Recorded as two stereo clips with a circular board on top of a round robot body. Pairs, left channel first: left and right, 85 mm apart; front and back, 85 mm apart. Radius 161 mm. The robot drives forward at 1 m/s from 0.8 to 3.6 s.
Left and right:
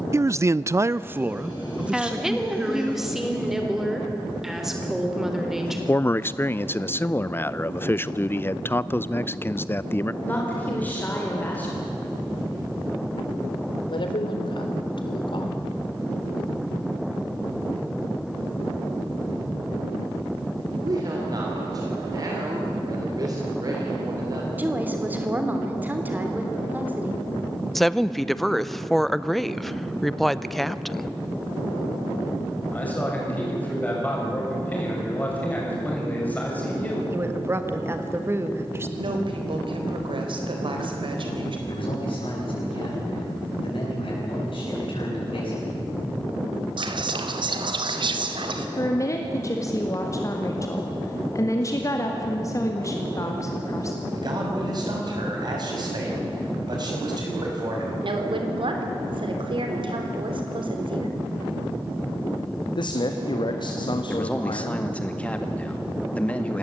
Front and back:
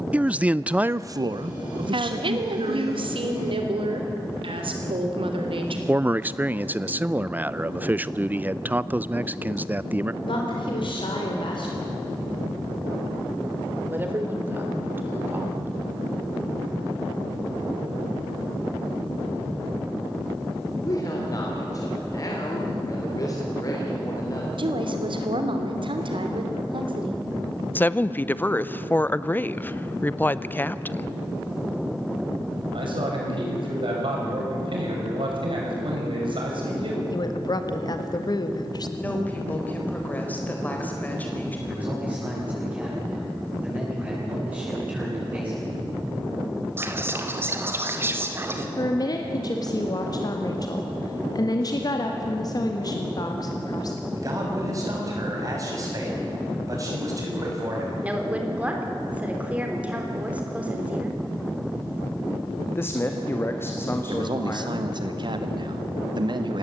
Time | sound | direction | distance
0.1 | a man speaking | 115° right | 0.6 m
1.9 | a woman speaking | 175° right | 1.9 m
5.9 | a man speaking | 130° left | 0.6 m
10.2 | a woman speaking | 20° left | 3.5 m
13.9 | a woman speaking | 115° left | 3 m
20.8 | a woman speaking | 45° right | 3 m
24.6 | a woman speaking | 160° right | 3 m
27.8 | a woman speaking | 5° left | 0.8 m
32.7 | a man speaking | 160° left | 6.5 m
37.1 | a woman speaking | 30° right | 1.7 m
39.0 | a woman speaking | 70° right | 4 m
41.7 | a man speaking | 105° left | 9.5 m
46.8 | whispering | 115° right | 2.5 m
48.8 | a woman speaking | 40° left | 2 m
54.1 | a man speaking | 130° right | 6.5 m
58.0 | a woman speaking | 105° right | 3.5 m
62.8 | a man speaking | 65° left | 1.4 m
64.1 | a man speaking | 160° left | 2 m